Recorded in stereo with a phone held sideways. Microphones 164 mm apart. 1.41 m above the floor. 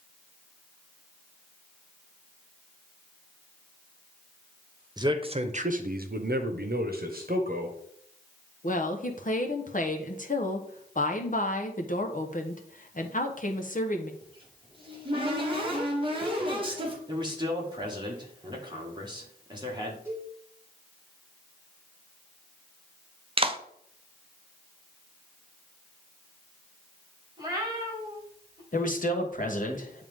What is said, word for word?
His eccentricities would never be noticed at Stokoe. Well, he played and played until, by and by, the door opened, and out came a serving maid. There was still a president and a Congress, as there had. There was still a president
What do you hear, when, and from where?
5.0 s a man speaking: 25° right (ahead or behind), 0.9 m; by 7.8 s 55° right (ahead or behind), 1.4 m
8.6 s a woman speaking: 55° left (ahead or behind), 1.0 m
14.2 s a cupboard door: 30° right (ahead or behind), 1.6 m
17.1 s a man speaking: 25° right (ahead or behind), 1.8 m
20.1 s a cowbell: 15° right (ahead or behind), 4.5 m
23.4 s a clap: 35° right (ahead or behind), 0.5 m
27.4 s a cat meowing: 25° right (ahead or behind), 1.6 m
28.7 s a man speaking: 55° left (ahead or behind), 1.3 m